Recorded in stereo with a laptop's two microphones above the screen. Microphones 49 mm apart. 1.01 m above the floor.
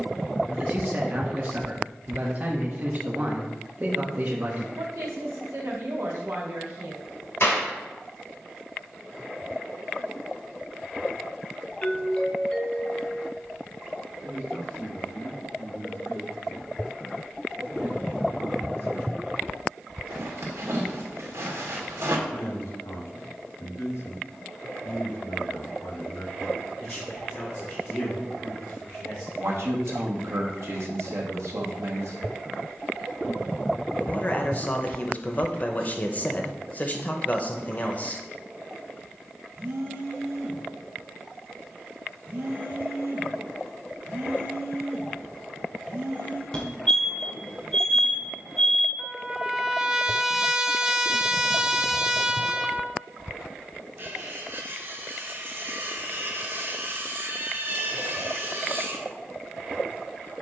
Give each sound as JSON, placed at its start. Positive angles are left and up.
{"t": 0.5, "sound": "a man speaking", "side_deg": -35, "distance_m": 1.3}
{"t": 4.8, "sound": "a woman speaking", "side_deg": -75, "distance_m": 2.0}
{"t": 7.4, "sound": "a clap", "side_deg": 55, "distance_m": 3.0}
{"t": 11.8, "sound": "a doorbell", "side_deg": 20, "distance_m": 0.7}
{"t": 14.2, "sound": "a man speaking", "side_deg": 40, "distance_m": 3.0}
{"t": 20.1, "sound": "a zipper", "side_deg": -75, "distance_m": 1.8}
{"t": 22.3, "sound": "a man speaking", "side_deg": 65, "distance_m": 1.5}
{"t": 26.8, "sound": "a man speaking", "side_deg": 40, "distance_m": 2.5}
{"t": 29.4, "sound": "a man speaking", "side_deg": -70, "distance_m": 1.3}
{"t": 34.0, "sound": "a man speaking", "side_deg": 35, "distance_m": 0.7}
{"t": 39.6, "sound": "a phone buzzing", "side_deg": -55, "distance_m": 1.3}
{"t": 46.5, "sound": "a fire alarm", "side_deg": 15, "distance_m": 1.1}
{"t": 49.0, "sound": "a trumpet", "side_deg": -10, "distance_m": 0.5}
{"t": 54.0, "sound": "cutlery clinking", "side_deg": -50, "distance_m": 1.2}